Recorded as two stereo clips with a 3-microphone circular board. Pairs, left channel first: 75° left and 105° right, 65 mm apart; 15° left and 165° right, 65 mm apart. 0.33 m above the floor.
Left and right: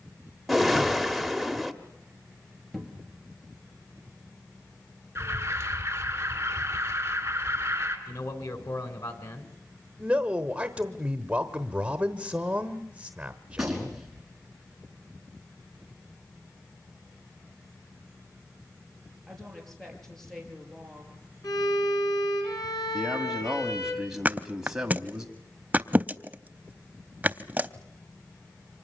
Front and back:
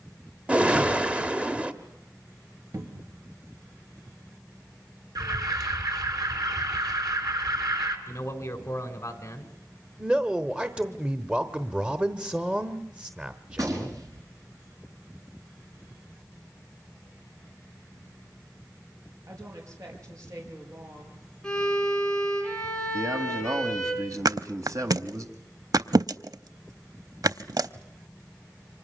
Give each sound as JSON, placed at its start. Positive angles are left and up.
{"t": 0.5, "sound": "a whoosh", "azimuth_deg": 170, "distance_m": 1.0}
{"t": 2.7, "sound": "a cupboard door", "azimuth_deg": 160, "distance_m": 2.0}
{"t": 5.2, "sound": "an alarm", "azimuth_deg": -155, "distance_m": 2.5}
{"t": 8.1, "sound": "a man speaking", "azimuth_deg": 60, "distance_m": 3.0}
{"t": 10.0, "sound": "a man speaking", "azimuth_deg": -125, "distance_m": 1.0}
{"t": 13.5, "sound": "a gunshot", "azimuth_deg": 170, "distance_m": 4.5}
{"t": 19.3, "sound": "a woman speaking", "azimuth_deg": 160, "distance_m": 5.5}
{"t": 21.4, "sound": "a violin", "azimuth_deg": 90, "distance_m": 4.5}
{"t": 22.9, "sound": "a man speaking", "azimuth_deg": 175, "distance_m": 1.9}
{"t": 24.2, "sound": "a thud", "azimuth_deg": -165, "distance_m": 0.6}